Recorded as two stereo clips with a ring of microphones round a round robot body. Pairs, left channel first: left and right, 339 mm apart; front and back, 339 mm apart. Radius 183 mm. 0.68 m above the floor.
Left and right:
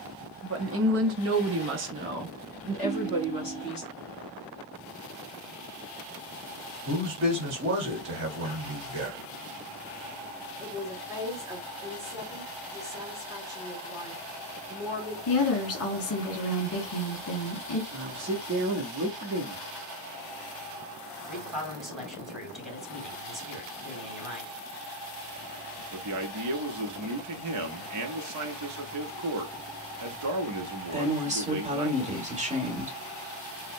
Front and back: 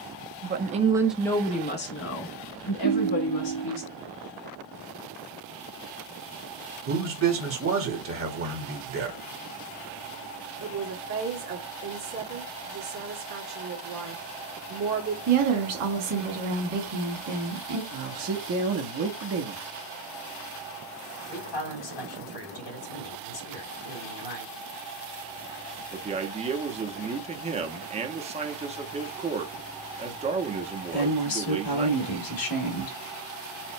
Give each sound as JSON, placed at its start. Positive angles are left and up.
{"t": 0.4, "sound": "a woman speaking", "azimuth_deg": -130, "distance_m": 0.7}
{"t": 2.8, "sound": "a ringtone", "azimuth_deg": -40, "distance_m": 1.7}
{"t": 6.9, "sound": "a man speaking", "azimuth_deg": -140, "distance_m": 1.2}
{"t": 10.6, "sound": "a woman speaking", "azimuth_deg": -170, "distance_m": 1.6}
{"t": 15.3, "sound": "a woman speaking", "azimuth_deg": 140, "distance_m": 1.4}
{"t": 17.9, "sound": "a man speaking", "azimuth_deg": -140, "distance_m": 0.8}
{"t": 21.3, "sound": "a man speaking", "azimuth_deg": 0, "distance_m": 2.5}
{"t": 25.9, "sound": "a man speaking", "azimuth_deg": -110, "distance_m": 0.7}
{"t": 30.9, "sound": "a woman speaking", "azimuth_deg": -20, "distance_m": 2.0}